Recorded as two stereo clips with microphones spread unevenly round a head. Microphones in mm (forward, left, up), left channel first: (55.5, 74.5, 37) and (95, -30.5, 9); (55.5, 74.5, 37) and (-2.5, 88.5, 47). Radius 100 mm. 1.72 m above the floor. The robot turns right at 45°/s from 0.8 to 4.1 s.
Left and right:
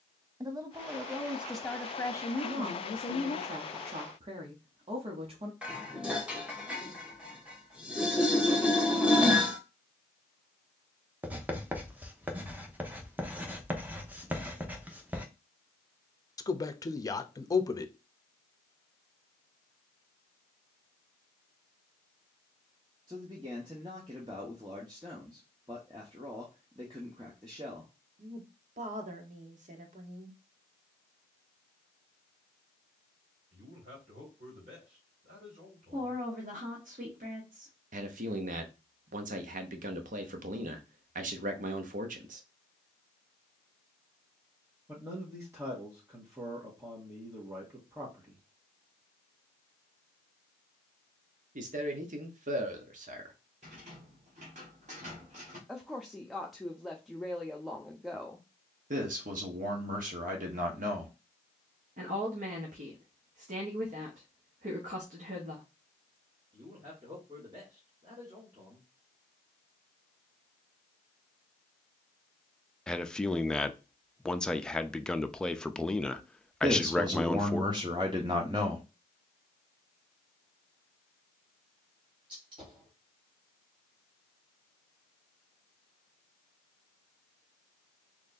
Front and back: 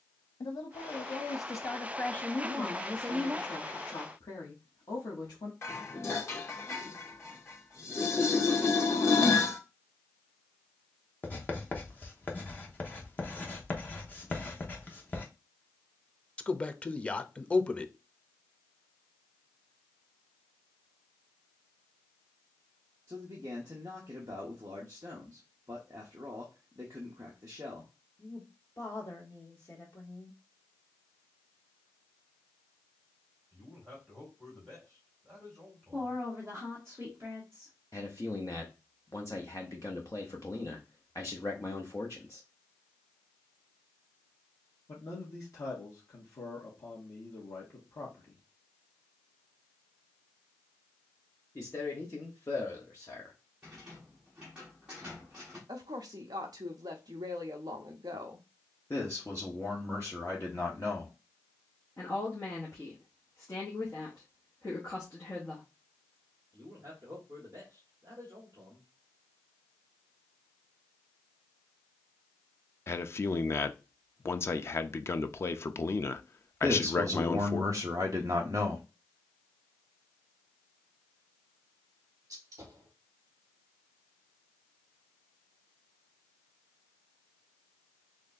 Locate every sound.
0.4 s a woman speaking: straight ahead, 0.7 m; by 3.4 s 120° left, 0.7 m
2.4 s a woman speaking: 105° right, 1.0 m; by 5.5 s 30° right, 1.0 m
5.6 s dishes clattering: 20° left, 1.3 m
11.2 s writing: 20° left, 0.8 m
16.4 s a man speaking: 60° left, 0.7 m
23.1 s a man speaking: 145° right, 0.7 m
28.2 s a woman speaking: 65° right, 1.1 m
33.5 s a man speaking: 100° right, 2.5 m
35.9 s a woman speaking: 120° right, 1.7 m
37.9 s a man speaking: 80° right, 0.7 m
44.9 s a man speaking: straight ahead, 1.5 m
51.5 s a man speaking: 80° right, 0.9 m
53.6 s a rattle: 110° right, 1.2 m
55.7 s a woman speaking: 160° right, 0.6 m
58.9 s a man speaking: 90° right, 1.2 m
62.0 s a woman speaking: 90° right, 0.9 m
66.5 s a man speaking: 130° right, 1.5 m
72.9 s a man speaking: 35° left, 0.6 m
76.6 s a man speaking: 145° right, 0.7 m
82.3 s a gunshot: 130° right, 1.5 m